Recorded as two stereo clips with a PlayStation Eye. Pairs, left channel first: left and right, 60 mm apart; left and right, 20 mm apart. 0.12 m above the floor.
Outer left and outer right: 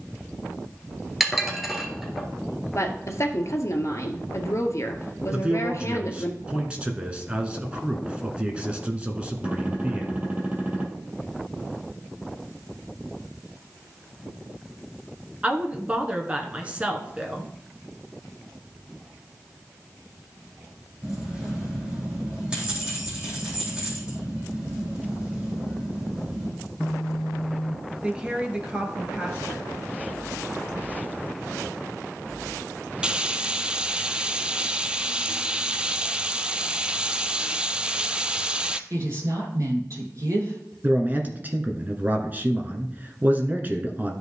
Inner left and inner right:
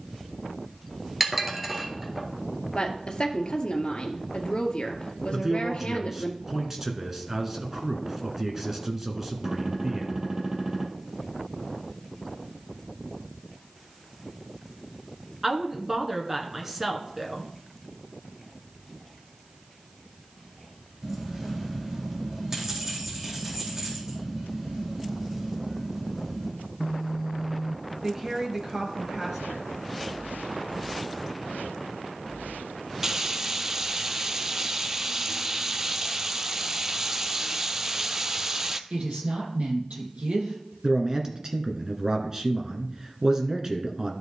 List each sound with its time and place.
1.2 s dishes clattering: 5° right (ahead or behind), 1.7 m
2.7 s a woman speaking: 55° left (ahead or behind), 1.8 m
5.3 s a man speaking: 20° right (ahead or behind), 1.4 m
9.4 s a gunshot: 25° right (ahead or behind), 2 m
15.4 s a woman speaking: 20° right (ahead or behind), 1.6 m
21.0 s keys jangling: 15° right (ahead or behind), 3.5 m
26.6 s a phone buzzing: centre (ahead or behind), 3 m
28.0 s a woman speaking: 15° right (ahead or behind), 1.8 m
33.0 s frying: 15° right (ahead or behind), 0.5 m
38.9 s a woman speaking: 65° right (ahead or behind), 4.5 m
40.8 s a man speaking: 30° right (ahead or behind), 1.5 m